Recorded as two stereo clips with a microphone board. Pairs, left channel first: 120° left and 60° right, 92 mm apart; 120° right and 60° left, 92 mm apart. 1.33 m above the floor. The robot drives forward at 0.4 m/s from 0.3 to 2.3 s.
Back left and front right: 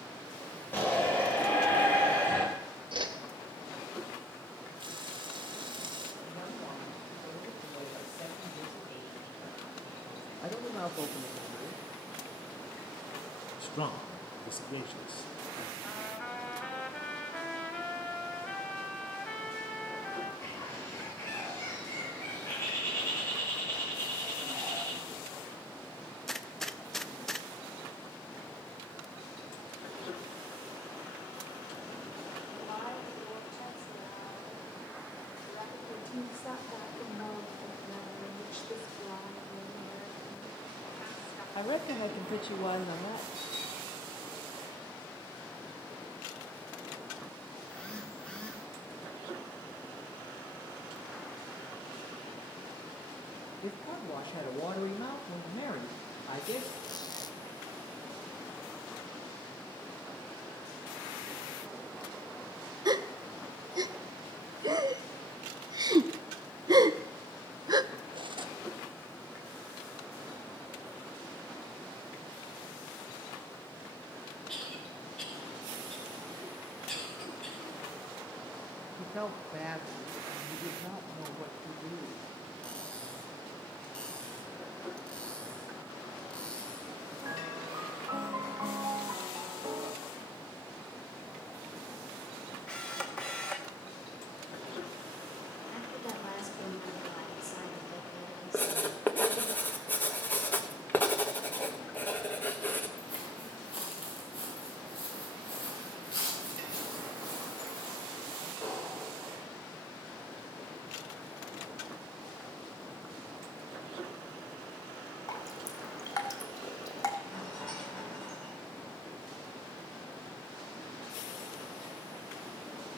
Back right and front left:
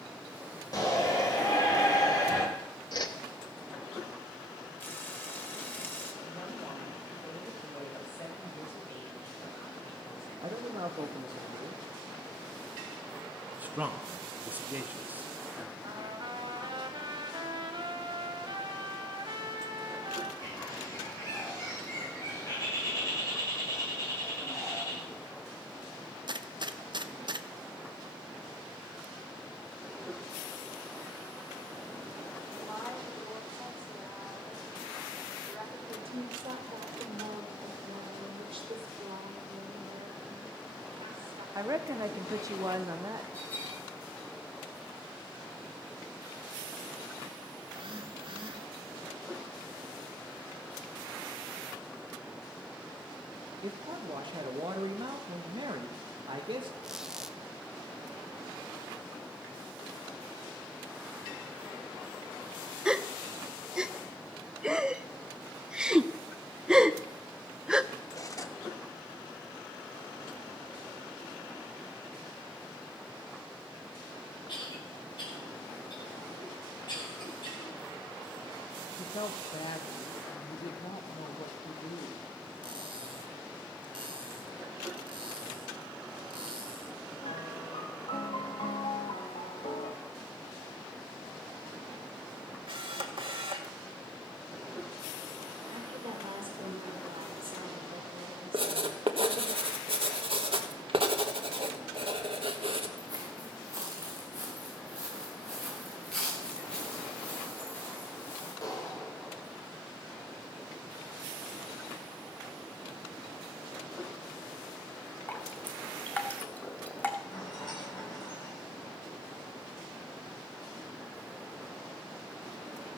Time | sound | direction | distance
0.7 | a shout | 170° right | 5 m
2.9 | a whoosh | 85° right | 1.2 m
4.8 | frying | 55° right | 1.8 m
6.2 | a woman speaking | 175° left | 6 m
10.4 | a man speaking | 40° left | 1.2 m
13.6 | a man speaking | 130° left | 1.2 m
15.8 | a trumpet | 45° left | 1.9 m
20.4 | a bird | 175° right | 7 m
26.3 | a gunshot | 35° left | 0.7 m
32.5 | a woman speaking | 160° left | 6 m
35.9 | a woman speaking | 50° left | 3.5 m
41.5 | a woman speaking | 105° left | 0.9 m
43.3 | a bell | 165° left | 9.5 m
47.6 | a phone buzzing | 40° left | 2.0 m
53.6 | a man speaking | 90° left | 1.4 m
56.8 | a squeak | 140° left | 0.6 m
62.9 | a gasp | 25° right | 0.5 m
68.1 | cutlery clinking | 75° right | 1.0 m
74.5 | a cough | 160° right | 8.5 m
79.0 | a woman speaking | 140° right | 1.4 m
82.6 | cutlery clinking | 45° left | 1.5 m
87.2 | a piano | 115° right | 2.5 m
92.7 | a camera shutter | 40° left | 1.8 m
95.7 | a woman speaking | 70° left | 4 m
98.5 | writing | 50° left | 1.4 m
103.0 | footsteps | 105° left | 5 m
108.6 | a clap | 170° right | 3.5 m
115.3 | dripping | 170° left | 1.7 m
117.3 | a rattle | 160° right | 9.5 m